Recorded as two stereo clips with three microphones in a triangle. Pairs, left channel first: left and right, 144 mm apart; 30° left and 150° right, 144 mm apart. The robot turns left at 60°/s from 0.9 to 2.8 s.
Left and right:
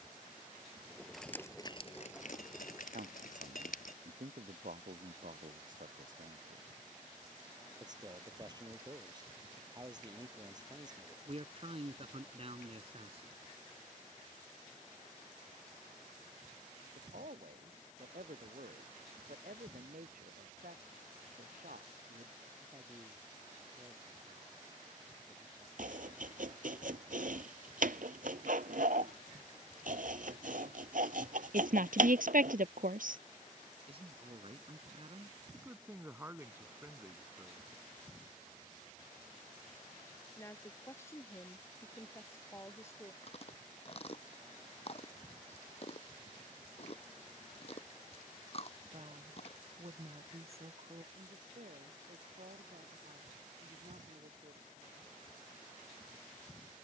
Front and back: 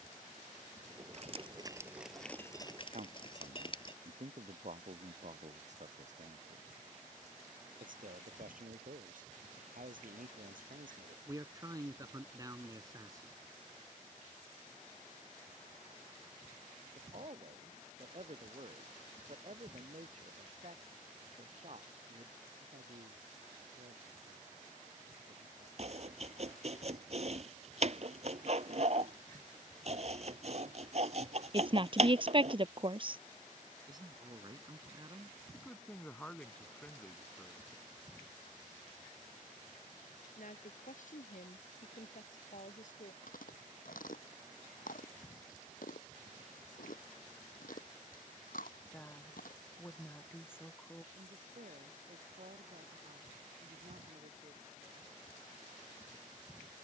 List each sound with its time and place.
1.1 s dripping: straight behind; by 3.9 s 80° left
2.9 s a man speaking: 115° right
7.8 s a man speaking: 150° right
11.3 s a man speaking: 95° right
16.9 s a man speaking: 110° right
22.6 s a man speaking: 150° right
25.8 s chopping: 110° right
31.5 s a woman speaking: 100° right
33.9 s a man speaking: 105° right
35.5 s a man speaking: 40° right
40.4 s a woman speaking: 20° left
43.2 s chewing: 45° left
48.9 s a woman speaking: 45° right
51.1 s a woman speaking: 120° right